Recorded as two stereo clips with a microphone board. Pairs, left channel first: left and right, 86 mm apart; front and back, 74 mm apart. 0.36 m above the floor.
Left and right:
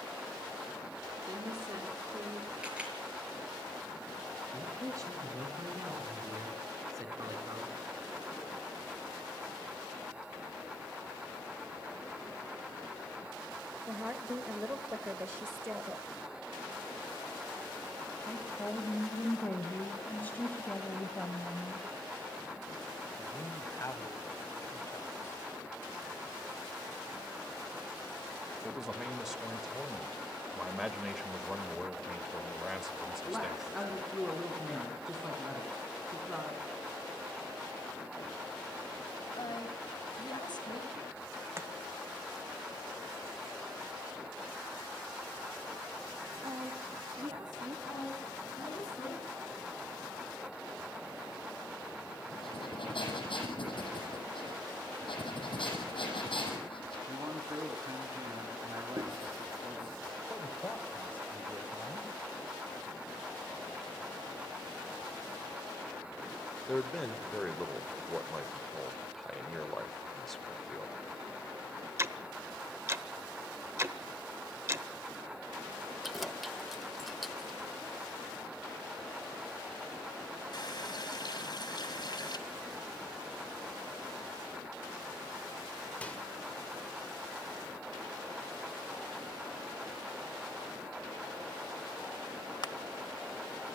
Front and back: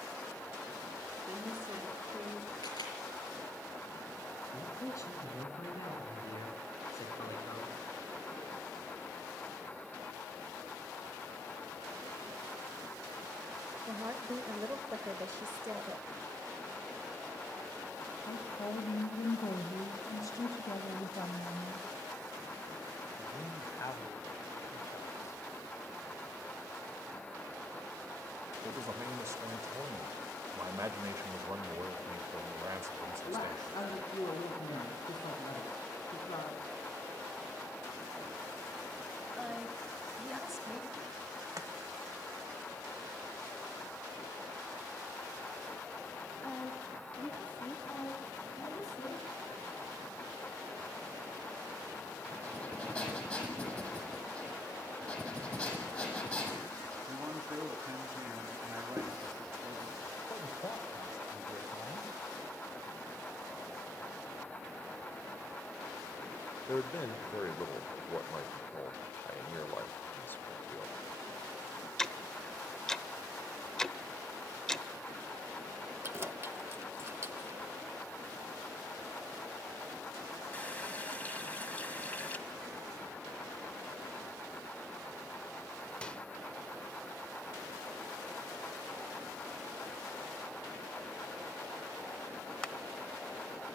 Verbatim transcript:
Her heart beat a little quicker, but she still did. I called England Goldie and stood together with Dunman. What was behind this strange ornament? My imagination was running the world change for the morass of insubstantial. As if you were looking at it, just like that. Just like Uh, yes, please. There had been very little of what might be called pioneer life in Springfield.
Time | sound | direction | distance
1.3 | a woman speaking | 120° right | 3 m
2.6 | a camera shutter | 15° right | 6 m
4.5 | a man speaking | 45° right | 5 m
13.9 | a woman speaking | 145° right | 1.2 m
18.2 | a woman speaking | 20° left | 1.7 m
23.2 | a man speaking | 35° left | 2 m
28.6 | a man speaking | 170° right | 1.2 m
33.2 | a man speaking | 5° right | 2.5 m
39.4 | a woman speaking | 95° left | 2.5 m
41.6 | chopping | 145° right | 0.7 m
46.4 | a woman speaking | 70° right | 2 m
47.9 | a woman speaking | 40° left | 10 m
52.3 | breathing | 70° left | 8 m
57.1 | a man speaking | 135° right | 1.9 m
59.0 | writing | 75° right | 9 m
60.3 | a man speaking | 25° left | 1.7 m
66.7 | a man speaking | 5° left | 0.9 m
72.0 | ticking | 75° right | 1.0 m
76.0 | keys jangling | straight behind | 1.0 m
80.5 | a running tap | 65° left | 1.8 m
86.0 | a microwave | 45° left | 0.8 m
92.6 | crushing | 75° left | 0.6 m